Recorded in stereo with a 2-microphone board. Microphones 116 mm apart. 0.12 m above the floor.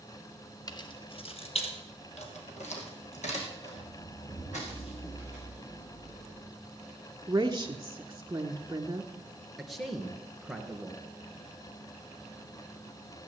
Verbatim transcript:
Gracious, exclaimed Brenda. A chain, cried the woman.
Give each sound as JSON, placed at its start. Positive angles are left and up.
{"t": 0.7, "sound": "keys jangling", "side_deg": 35, "distance_m": 1.7}
{"t": 7.3, "sound": "a woman speaking", "side_deg": -30, "distance_m": 1.3}
{"t": 9.6, "sound": "a man speaking", "side_deg": 0, "distance_m": 2.0}